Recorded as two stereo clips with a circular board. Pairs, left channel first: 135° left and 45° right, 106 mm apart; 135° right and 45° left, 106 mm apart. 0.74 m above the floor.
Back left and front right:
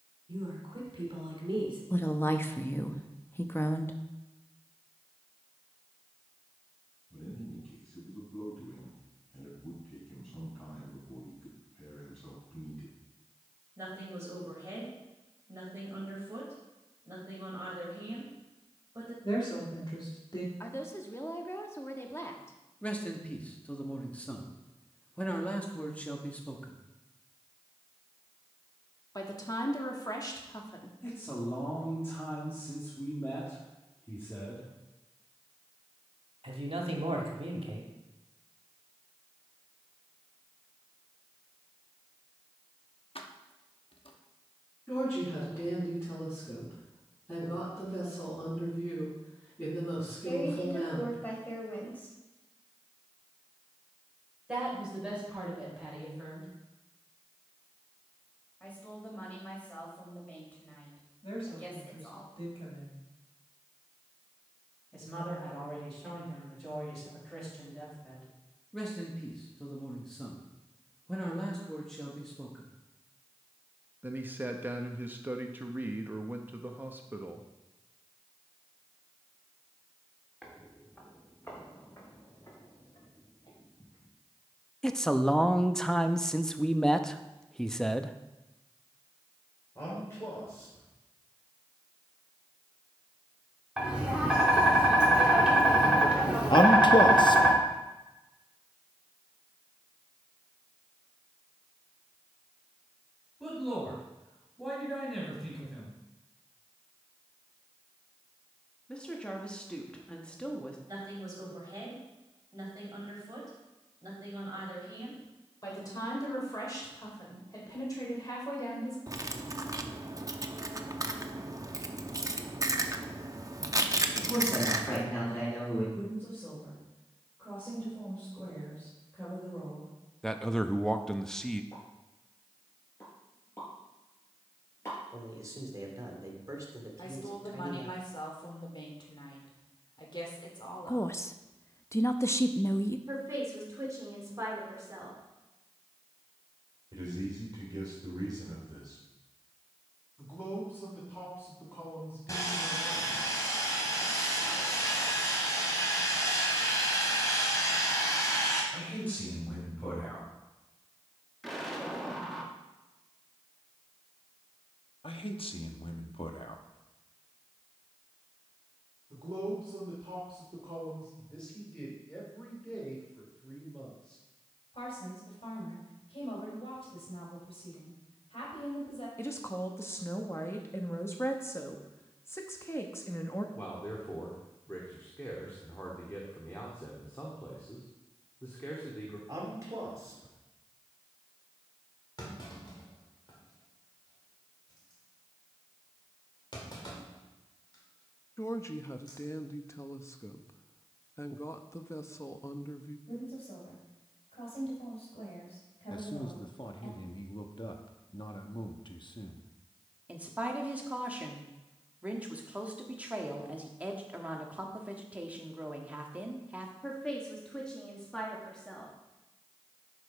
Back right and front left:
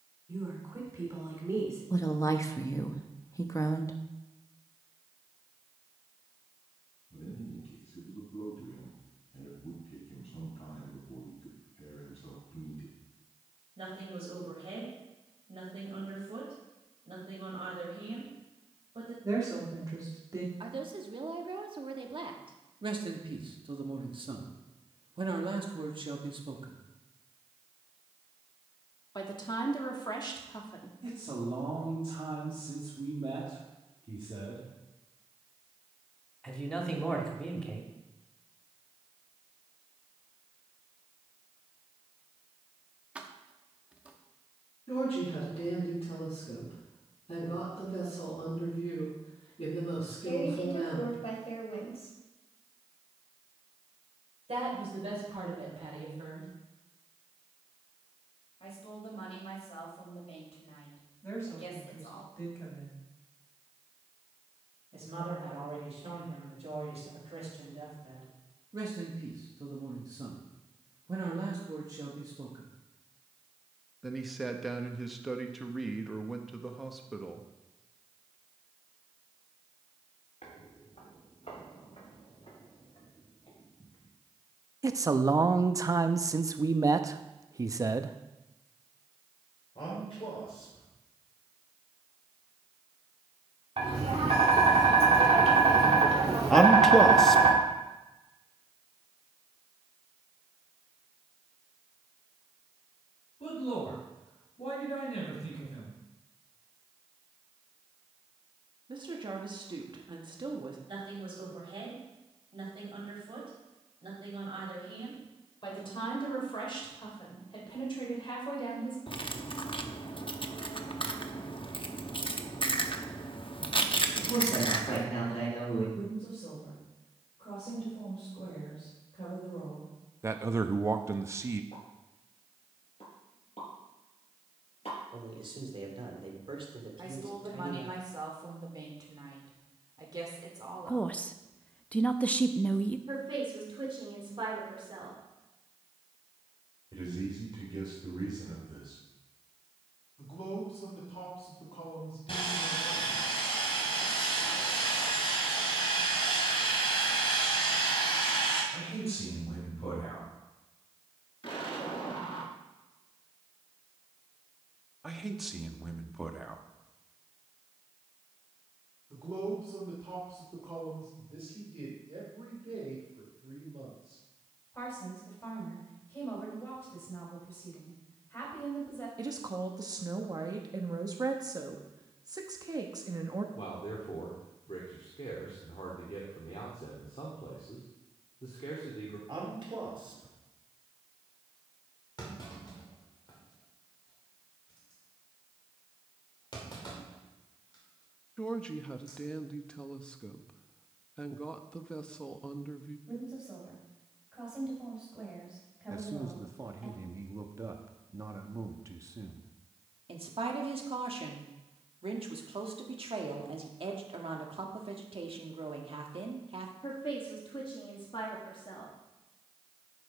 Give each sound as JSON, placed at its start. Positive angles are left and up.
{"t": 0.3, "sound": "a woman speaking", "azimuth_deg": -15, "distance_m": 3.0}
{"t": 1.9, "sound": "a woman speaking", "azimuth_deg": -170, "distance_m": 0.8}
{"t": 7.1, "sound": "a man speaking", "azimuth_deg": -145, "distance_m": 5.0}
{"t": 13.8, "sound": "a woman speaking", "azimuth_deg": 15, "distance_m": 3.0}
{"t": 19.2, "sound": "a woman speaking", "azimuth_deg": 95, "distance_m": 2.0}
{"t": 20.6, "sound": "a woman speaking", "azimuth_deg": 75, "distance_m": 1.2}
{"t": 22.8, "sound": "a man speaking", "azimuth_deg": 60, "distance_m": 1.3}
{"t": 29.1, "sound": "a woman speaking", "azimuth_deg": -175, "distance_m": 1.5}
{"t": 31.0, "sound": "a man speaking", "azimuth_deg": 70, "distance_m": 1.8}
{"t": 36.4, "sound": "a man speaking", "azimuth_deg": -50, "distance_m": 1.7}
{"t": 43.1, "sound": "keys jangling", "azimuth_deg": 120, "distance_m": 0.9}
{"t": 44.9, "sound": "a woman speaking", "azimuth_deg": -160, "distance_m": 5.0}
{"t": 50.2, "sound": "a woman speaking", "azimuth_deg": -150, "distance_m": 3.0}
{"t": 54.5, "sound": "a woman speaking", "azimuth_deg": 35, "distance_m": 4.0}
{"t": 58.6, "sound": "a woman speaking", "azimuth_deg": -150, "distance_m": 3.5}
{"t": 61.2, "sound": "a woman speaking", "azimuth_deg": 160, "distance_m": 4.0}
{"t": 64.9, "sound": "a man speaking", "azimuth_deg": 50, "distance_m": 4.5}
{"t": 68.7, "sound": "a man speaking", "azimuth_deg": 50, "distance_m": 1.2}
{"t": 74.0, "sound": "a man speaking", "azimuth_deg": -40, "distance_m": 0.8}
{"t": 80.4, "sound": "footsteps", "azimuth_deg": -140, "distance_m": 3.5}
{"t": 84.8, "sound": "a man speaking", "azimuth_deg": 55, "distance_m": 0.5}
{"t": 89.8, "sound": "a man speaking", "azimuth_deg": -165, "distance_m": 3.0}
{"t": 93.8, "sound": "tapping", "azimuth_deg": 35, "distance_m": 1.9}
{"t": 96.5, "sound": "a man speaking", "azimuth_deg": 140, "distance_m": 0.8}
{"t": 103.4, "sound": "a man speaking", "azimuth_deg": -135, "distance_m": 4.5}
{"t": 108.9, "sound": "a woman speaking", "azimuth_deg": 60, "distance_m": 1.3}
{"t": 110.9, "sound": "a woman speaking", "azimuth_deg": 10, "distance_m": 4.0}
{"t": 115.6, "sound": "a woman speaking", "azimuth_deg": -175, "distance_m": 3.5}
{"t": 119.1, "sound": "cutlery clinking", "azimuth_deg": -100, "distance_m": 0.6}
{"t": 124.2, "sound": "a man speaking", "azimuth_deg": -160, "distance_m": 5.0}
{"t": 125.9, "sound": "a woman speaking", "azimuth_deg": -155, "distance_m": 3.5}
{"t": 130.2, "sound": "a man speaking", "azimuth_deg": 55, "distance_m": 0.5}
{"t": 131.7, "sound": "a pop", "azimuth_deg": -160, "distance_m": 4.5}
{"t": 135.1, "sound": "a man speaking", "azimuth_deg": 10, "distance_m": 2.0}
{"t": 137.0, "sound": "a woman speaking", "azimuth_deg": 95, "distance_m": 2.5}
{"t": 140.9, "sound": "a woman speaking", "azimuth_deg": 160, "distance_m": 0.5}
{"t": 143.1, "sound": "a woman speaking", "azimuth_deg": 10, "distance_m": 2.5}
{"t": 146.9, "sound": "a man speaking", "azimuth_deg": 0, "distance_m": 3.5}
{"t": 150.2, "sound": "a man speaking", "azimuth_deg": -155, "distance_m": 5.0}
{"t": 152.3, "sound": "sawing", "azimuth_deg": -165, "distance_m": 2.5}
{"t": 158.7, "sound": "a man speaking", "azimuth_deg": -150, "distance_m": 5.0}
{"t": 161.4, "sound": "an explosion", "azimuth_deg": -135, "distance_m": 1.6}
{"t": 165.0, "sound": "a man speaking", "azimuth_deg": 135, "distance_m": 0.9}
{"t": 169.1, "sound": "a man speaking", "azimuth_deg": -15, "distance_m": 1.9}
{"t": 171.2, "sound": "a man speaking", "azimuth_deg": 55, "distance_m": 3.0}
{"t": 174.7, "sound": "a woman speaking", "azimuth_deg": 160, "distance_m": 4.0}
{"t": 179.2, "sound": "a woman speaking", "azimuth_deg": 80, "distance_m": 0.9}
{"t": 183.6, "sound": "a man speaking", "azimuth_deg": -160, "distance_m": 1.5}
{"t": 189.3, "sound": "a man speaking", "azimuth_deg": 10, "distance_m": 2.5}
{"t": 192.2, "sound": "a clunk", "azimuth_deg": 180, "distance_m": 2.5}
{"t": 198.4, "sound": "a woman speaking", "azimuth_deg": 155, "distance_m": 0.7}
{"t": 203.1, "sound": "a woman speaking", "azimuth_deg": 125, "distance_m": 3.0}
{"t": 205.9, "sound": "a man speaking", "azimuth_deg": 100, "distance_m": 0.8}
{"t": 210.1, "sound": "a woman speaking", "azimuth_deg": 30, "distance_m": 1.3}
{"t": 216.8, "sound": "a woman speaking", "azimuth_deg": -145, "distance_m": 1.5}